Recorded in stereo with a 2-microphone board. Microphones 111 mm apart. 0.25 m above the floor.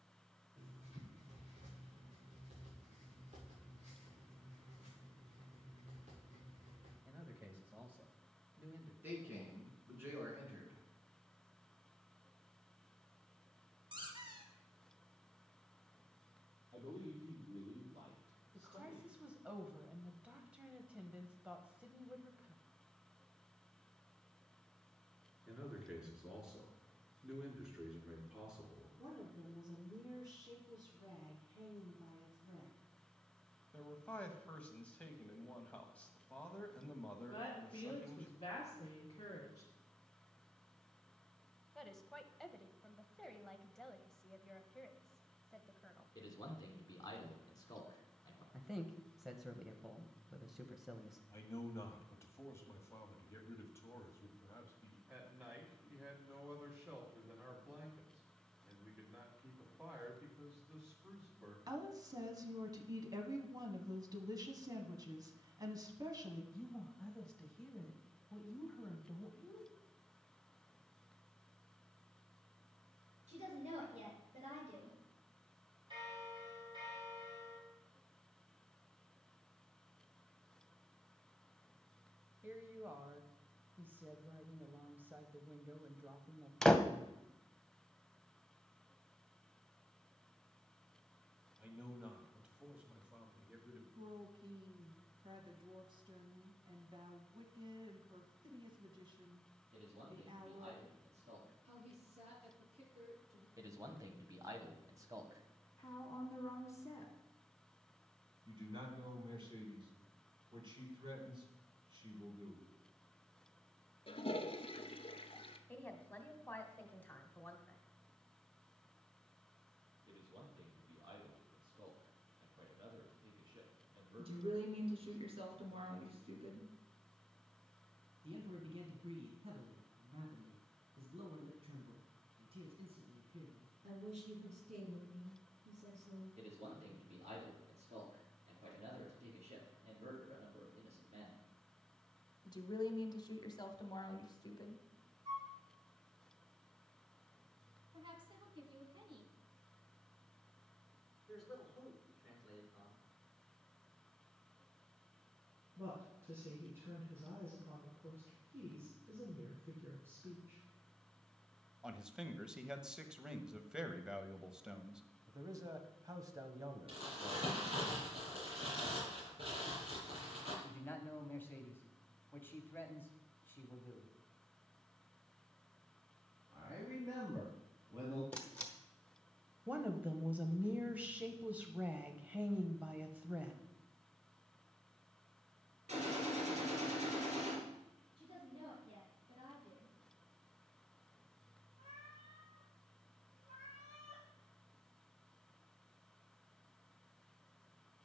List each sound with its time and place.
0.6 s writing: 70° right (ahead or behind), 6.5 m
7.0 s a man speaking: 15° right (ahead or behind), 1.3 m
9.0 s a man speaking: 15° right (ahead or behind), 3.5 m
13.9 s a squeak: 40° right (ahead or behind), 1.6 m
16.7 s a man speaking: 45° right (ahead or behind), 6.5 m
18.5 s a woman speaking: 10° right (ahead or behind), 1.1 m
25.5 s a man speaking: 5° right (ahead or behind), 3.5 m
29.0 s a woman speaking: 35° right (ahead or behind), 4 m
33.7 s a man speaking: 10° left (ahead or behind), 1.4 m
37.3 s a woman speaking: 30° left (ahead or behind), 2.5 m
41.8 s a woman speaking: 5° left (ahead or behind), 1.0 m
46.1 s a man speaking: 35° left (ahead or behind), 2.5 m
48.5 s a man speaking: centre (ahead or behind), 0.9 m
51.3 s a man speaking: 25° left (ahead or behind), 1.5 m
55.1 s a man speaking: 10° right (ahead or behind), 1.8 m
61.7 s a woman speaking: 30° right (ahead or behind), 1.5 m
66.5 s a woman speaking: 5° left (ahead or behind), 1.8 m
73.3 s a woman speaking: 70° right (ahead or behind), 4.5 m
75.9 s a bell: 40° right (ahead or behind), 3.5 m
82.4 s a woman speaking: 15° right (ahead or behind), 1.0 m
86.6 s a door slam: 5° left (ahead or behind), 0.8 m
91.6 s a man speaking: 10° right (ahead or behind), 1.8 m
94.0 s a woman speaking: 40° right (ahead or behind), 1.8 m
99.7 s a man speaking: 65° right (ahead or behind), 6.5 m
101.6 s a woman speaking: 60° right (ahead or behind), 4.5 m
103.6 s a man speaking: 30° right (ahead or behind), 1.5 m
105.8 s a woman speaking: 25° left (ahead or behind), 2.5 m
108.5 s a man speaking: 45° right (ahead or behind), 2.5 m
114.1 s a toilet flushing: 50° left (ahead or behind), 0.8 m
115.7 s a woman speaking: 15° left (ahead or behind), 1.4 m
120.1 s a man speaking: 40° right (ahead or behind), 3.5 m
124.2 s a woman speaking: 50° right (ahead or behind), 2.5 m
128.2 s a man speaking: 55° right (ahead or behind), 1.8 m
133.8 s a woman speaking: 75° right (ahead or behind), 5.5 m
136.4 s a man speaking: 70° right (ahead or behind), 4.5 m
142.4 s a woman speaking: 35° left (ahead or behind), 1.2 m
145.2 s a flute: 35° right (ahead or behind), 5 m
147.9 s a woman speaking: 45° right (ahead or behind), 1.8 m
151.3 s a man speaking: centre (ahead or behind), 3.5 m
155.8 s a woman speaking: 20° right (ahead or behind), 2.5 m
161.8 s a man speaking: 5° right (ahead or behind), 0.9 m
165.3 s a man speaking: 30° right (ahead or behind), 1.2 m
166.9 s crumpling: 50° right (ahead or behind), 4.5 m
170.6 s a man speaking: 20° left (ahead or behind), 1.2 m
176.5 s a man speaking: 25° right (ahead or behind), 2.5 m
178.3 s a camera shutter: 15° left (ahead or behind), 1.3 m
179.7 s a woman speaking: 15° right (ahead or behind), 0.9 m
185.9 s a gunshot: 75° right (ahead or behind), 3 m
188.2 s a woman speaking: 45° right (ahead or behind), 4.5 m
191.8 s a cat meowing: 55° right (ahead or behind), 4 m